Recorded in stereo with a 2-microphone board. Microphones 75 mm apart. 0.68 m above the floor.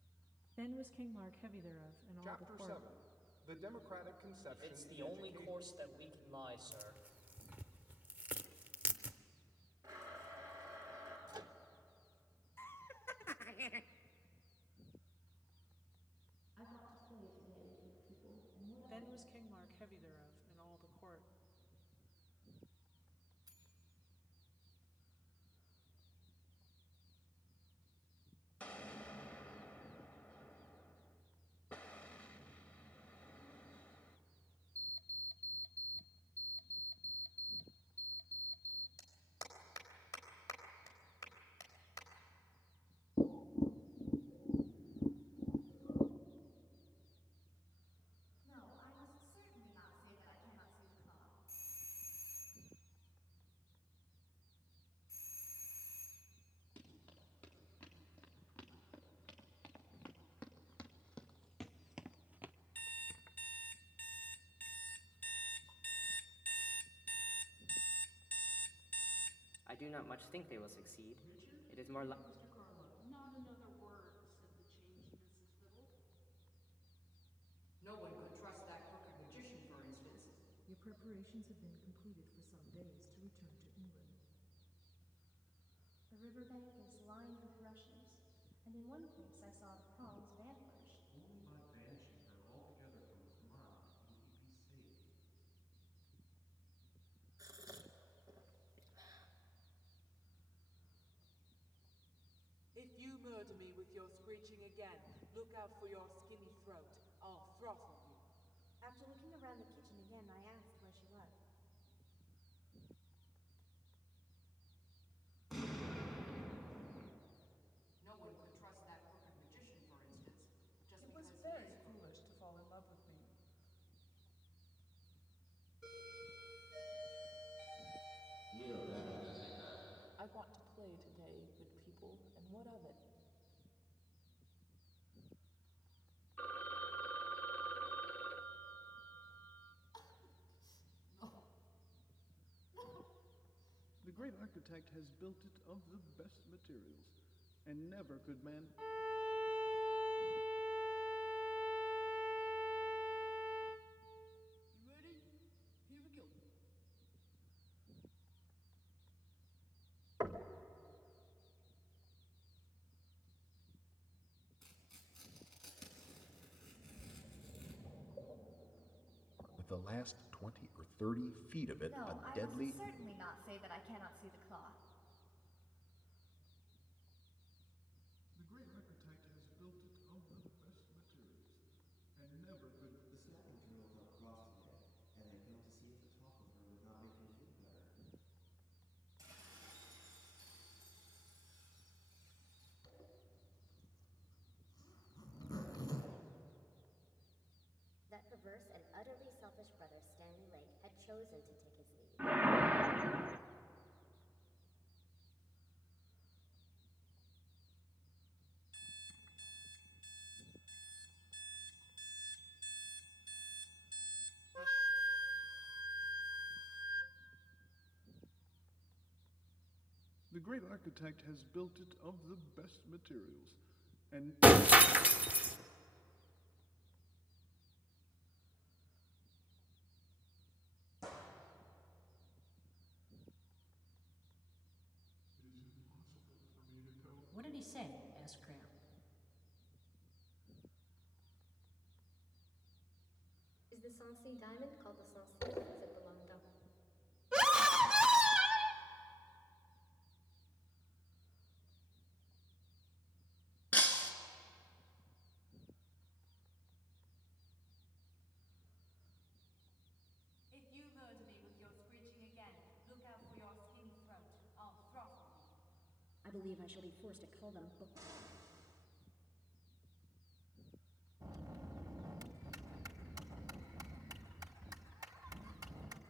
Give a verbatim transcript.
Then was King Mark heavy thereof, and all Chapter the court. seven. The democratic conception. It's the only education. course that we can lie, sir. Then was King Mark heavy thereof, and all the court. I do not much think they will succeed. Richard? It is more like... Mister Carlo, not another word, said the changed Missus Fiddle. No one could trust that crooked magician, for instance. Your preparations have been completed for some days to return to England. The riverbank is lined with rushes, and in one place I saw the prongs vanquish. Only by banishing them altogether from this mark will we be saved. If you murder me with your screeching again, look out for your skinny throat. I'll throttle you. After looking around the kitchen again, I asked where she was. No one could trust that crooked magician, for instance. Just it was very foolish to fall in love with me. I want to play today, good people, and what of it? The great architect has built it of the best materials, and never could man... You ready? Here we go. The last twenty or thirty feet of it, no, a deadly... No, I will certainly not say that I cannot see the cloth. The great architect has built it of the best materials, and never could... The snapping turtle fell across the head, and I failed to see if the talk of her would not make me feel better. That perverse and utterly selfish brother, Stanley Lake, had chosen to take his leave. The great architect has built it of the best materials, and... What did he say? Asked Cram. Is the Sancy diamond called the Sancy? said the Lambda. If you murder me with your screeching again, look out for your skinny throat. I'll throttle you. I believe I shall be forced to call them book.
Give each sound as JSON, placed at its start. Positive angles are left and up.
{"t": 0.6, "sound": "a woman speaking", "side_deg": -25, "distance_m": 0.8}
{"t": 2.2, "sound": "a man speaking", "side_deg": -75, "distance_m": 1.8}
{"t": 4.5, "sound": "a man speaking", "side_deg": -75, "distance_m": 2.5}
{"t": 6.7, "sound": "tearing paper", "side_deg": -20, "distance_m": 0.8}
{"t": 9.8, "sound": "a blender", "side_deg": -45, "distance_m": 6.0}
{"t": 11.3, "sound": "a microwave", "side_deg": -70, "distance_m": 1.1}
{"t": 12.6, "sound": "laughter", "side_deg": 30, "distance_m": 0.6}
{"t": 16.6, "sound": "a woman speaking", "side_deg": 0, "distance_m": 9.0}
{"t": 18.9, "sound": "a woman speaking", "side_deg": 0, "distance_m": 1.7}
{"t": 23.5, "sound": "a bell", "side_deg": -55, "distance_m": 4.0}
{"t": 28.6, "sound": "an explosion", "side_deg": 20, "distance_m": 1.3}
{"t": 34.8, "sound": "an alarm clock", "side_deg": 25, "distance_m": 0.6}
{"t": 39.0, "sound": "a clap", "side_deg": 45, "distance_m": 3.5}
{"t": 43.2, "sound": "tapping", "side_deg": 60, "distance_m": 0.5}
{"t": 48.4, "sound": "a woman speaking", "side_deg": 40, "distance_m": 8.5}
{"t": 51.5, "sound": "a doorbell", "side_deg": 45, "distance_m": 3.5}
{"t": 56.8, "sound": "running footsteps", "side_deg": 20, "distance_m": 6.5}
{"t": 62.8, "sound": "an alarm clock", "side_deg": 20, "distance_m": 0.6}
{"t": 69.7, "sound": "a man speaking", "side_deg": 30, "distance_m": 1.2}
{"t": 71.1, "sound": "a woman speaking", "side_deg": 40, "distance_m": 6.5}
{"t": 73.0, "sound": "a woman speaking", "side_deg": 10, "distance_m": 6.5}
{"t": 77.8, "sound": "a woman speaking", "side_deg": 35, "distance_m": 9.0}
{"t": 80.7, "sound": "a woman speaking", "side_deg": -40, "distance_m": 5.0}
{"t": 86.1, "sound": "a woman speaking", "side_deg": -25, "distance_m": 3.5}
{"t": 91.1, "sound": "a man speaking", "side_deg": 45, "distance_m": 8.0}
{"t": 97.4, "sound": "a gasp", "side_deg": -50, "distance_m": 2.0}
{"t": 102.8, "sound": "a woman speaking", "side_deg": -60, "distance_m": 1.7}
{"t": 108.8, "sound": "a woman speaking", "side_deg": -60, "distance_m": 2.0}
{"t": 115.5, "sound": "an explosion", "side_deg": 0, "distance_m": 3.0}
{"t": 118.0, "sound": "a woman speaking", "side_deg": 35, "distance_m": 5.5}
{"t": 121.0, "sound": "a woman speaking", "side_deg": 50, "distance_m": 2.5}
{"t": 125.8, "sound": "a doorbell", "side_deg": 0, "distance_m": 7.5}
{"t": 130.2, "sound": "a woman speaking", "side_deg": -70, "distance_m": 1.8}
{"t": 136.4, "sound": "a phone ringing", "side_deg": 25, "distance_m": 1.1}
{"t": 139.9, "sound": "crying", "side_deg": 65, "distance_m": 2.0}
{"t": 144.0, "sound": "a man speaking", "side_deg": 15, "distance_m": 0.7}
{"t": 148.8, "sound": "a violin", "side_deg": -15, "distance_m": 1.4}
{"t": 154.7, "sound": "a child speaking", "side_deg": -35, "distance_m": 2.5}
{"t": 160.2, "sound": "knocking", "side_deg": -65, "distance_m": 1.3}
{"t": 164.6, "sound": "tearing paper", "side_deg": 5, "distance_m": 5.0}
{"t": 166.7, "sound": "a splash", "side_deg": 15, "distance_m": 3.0}
{"t": 169.6, "sound": "a man speaking", "side_deg": 20, "distance_m": 0.7}
{"t": 171.9, "sound": "a woman speaking", "side_deg": -15, "distance_m": 3.5}
{"t": 178.3, "sound": "a man speaking", "side_deg": -55, "distance_m": 6.5}
{"t": 183.1, "sound": "a man speaking", "side_deg": 50, "distance_m": 7.5}
{"t": 189.2, "sound": "dishes clattering", "side_deg": -50, "distance_m": 8.0}
{"t": 192.8, "sound": "a zipper", "side_deg": 55, "distance_m": 3.5}
{"t": 198.1, "sound": "a woman speaking", "side_deg": -50, "distance_m": 2.5}
{"t": 202.2, "sound": "a whoosh", "side_deg": -20, "distance_m": 0.7}
{"t": 208.7, "sound": "an alarm clock", "side_deg": -80, "distance_m": 3.0}
{"t": 214.6, "sound": "a flute", "side_deg": -55, "distance_m": 0.8}
{"t": 220.3, "sound": "a man speaking", "side_deg": -15, "distance_m": 0.6}
{"t": 224.4, "sound": "breaking glass", "side_deg": -20, "distance_m": 0.6}
{"t": 231.0, "sound": "a gunshot", "side_deg": 5, "distance_m": 8.5}
{"t": 235.4, "sound": "a man speaking", "side_deg": -55, "distance_m": 5.0}
{"t": 237.3, "sound": "a man speaking", "side_deg": -5, "distance_m": 3.5}
{"t": 243.7, "sound": "a woman speaking", "side_deg": 45, "distance_m": 2.5}
{"t": 245.4, "sound": "a zipper", "side_deg": 35, "distance_m": 2.5}
{"t": 247.3, "sound": "a scream", "side_deg": -15, "distance_m": 1.4}
{"t": 253.7, "sound": "breaking glass", "side_deg": 25, "distance_m": 2.0}
{"t": 260.5, "sound": "a woman speaking", "side_deg": 25, "distance_m": 5.0}
{"t": 266.2, "sound": "a woman speaking", "side_deg": -25, "distance_m": 2.0}
{"t": 267.9, "sound": "an explosion", "side_deg": -50, "distance_m": 1.3}
{"t": 271.2, "sound": "a bell", "side_deg": -60, "distance_m": 1.6}